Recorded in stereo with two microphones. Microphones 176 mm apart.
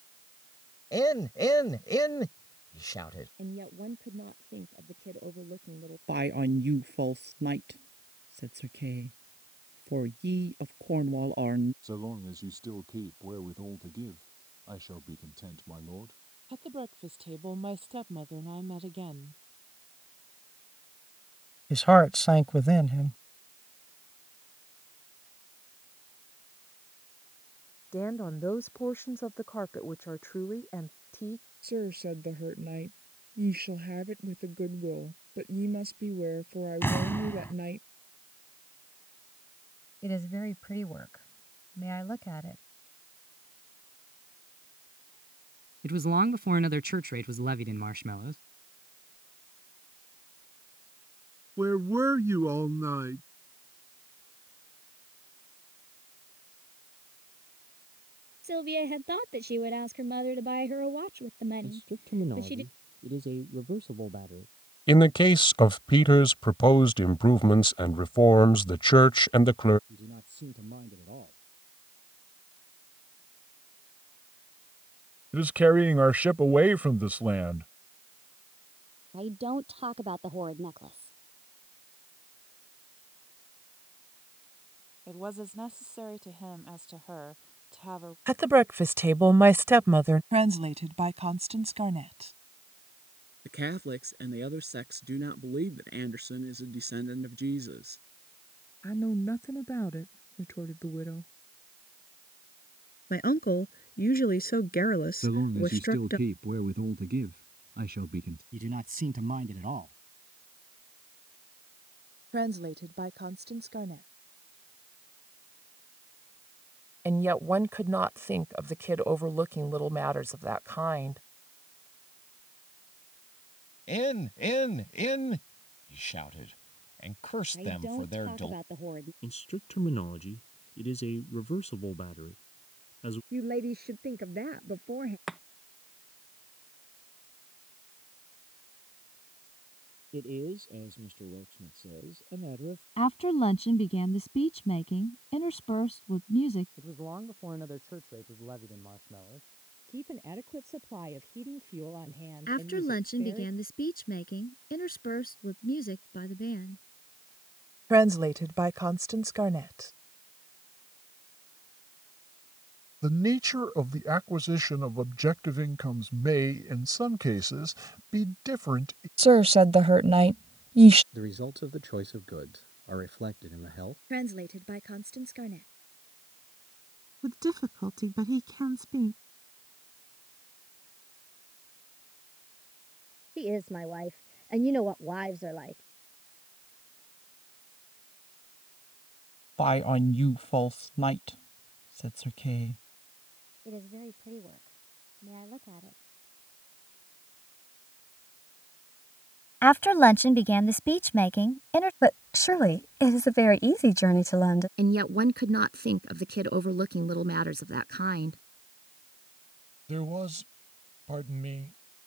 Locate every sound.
0.9 s a man speaking: 20° left (ahead or behind)
3.4 s a woman speaking: 80° right
6.1 s a woman speaking: 75° right (ahead or behind)
11.8 s a man speaking: 20° right (ahead or behind)
16.5 s a woman speaking: 35° right (ahead or behind)
21.7 s a man speaking: centre (ahead or behind)
27.9 s a woman speaking: 10° left (ahead or behind)
31.6 s a woman speaking: 60° right (ahead or behind)
36.8 s an explosion: 10° left (ahead or behind)
40.0 s a woman speaking: 15° left (ahead or behind)
45.8 s a man speaking: 65° right (ahead or behind)
51.6 s a man speaking: 15° right (ahead or behind)
58.4 s a woman speaking: 65° right (ahead or behind)
61.6 s a man speaking: 65° right (ahead or behind)
64.9 s a man speaking: 30° left (ahead or behind)
69.9 s a man speaking: 80° right
75.3 s a man speaking: 10° right (ahead or behind)
79.1 s a woman speaking: 35° right (ahead or behind)
85.1 s a woman speaking: 5° right (ahead or behind)
88.3 s a woman speaking: 15° right (ahead or behind)
90.3 s a woman speaking: 40° right (ahead or behind)
93.5 s a woman speaking: 70° right (ahead or behind)
98.8 s a woman speaking: 15° left (ahead or behind)
103.1 s a woman speaking: 60° left (ahead or behind)
105.2 s a man speaking: 65° right (ahead or behind)
108.5 s a man speaking: 50° right (ahead or behind)
112.3 s a woman speaking: 70° right (ahead or behind)
117.0 s a woman speaking: 15° right (ahead or behind)
123.9 s a man speaking: 40° left (ahead or behind)
127.5 s a woman speaking: 55° right (ahead or behind)
129.2 s a man speaking: 35° left (ahead or behind)
133.3 s a woman speaking: 65° right (ahead or behind)
135.3 s chopping: centre (ahead or behind)
140.1 s a man speaking: 55° right (ahead or behind)
143.0 s a woman speaking: 35° left (ahead or behind)
146.8 s a man speaking: 15° right (ahead or behind)
149.9 s a woman speaking: 15° right (ahead or behind)
152.5 s a woman speaking: 55° left (ahead or behind)
157.9 s a woman speaking: 20° right (ahead or behind)
163.0 s a man speaking: 20° right (ahead or behind)
169.2 s a woman speaking: 35° right (ahead or behind)
171.1 s a man speaking: 80° right
174.1 s a woman speaking: 65° right (ahead or behind)
177.2 s a woman speaking: 20° right (ahead or behind)
183.4 s a woman speaking: 5° right (ahead or behind)
189.6 s a woman speaking: 35° left (ahead or behind)
193.7 s a woman speaking: 35° right (ahead or behind)
199.6 s a woman speaking: 10° left (ahead or behind)
202.0 s a woman speaking: 20° left (ahead or behind)
204.8 s a woman speaking: 70° right (ahead or behind)
209.9 s a man speaking: 40° right (ahead or behind)